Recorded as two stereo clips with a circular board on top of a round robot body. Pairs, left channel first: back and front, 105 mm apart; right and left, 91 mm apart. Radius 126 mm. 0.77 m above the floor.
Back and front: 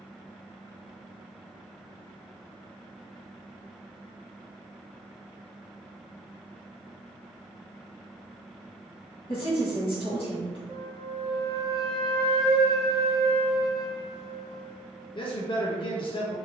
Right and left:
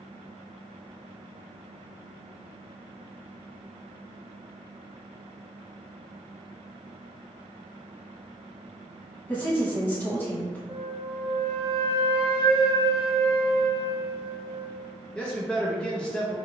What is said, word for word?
The citizens taught him. Guess we'd better begin to step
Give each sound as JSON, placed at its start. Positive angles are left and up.
{"t": 9.3, "sound": "a woman speaking", "azimuth_deg": -155, "distance_m": 1.8}
{"t": 10.7, "sound": "a flute", "azimuth_deg": 20, "distance_m": 1.6}
{"t": 15.2, "sound": "a man speaking", "azimuth_deg": -165, "distance_m": 0.6}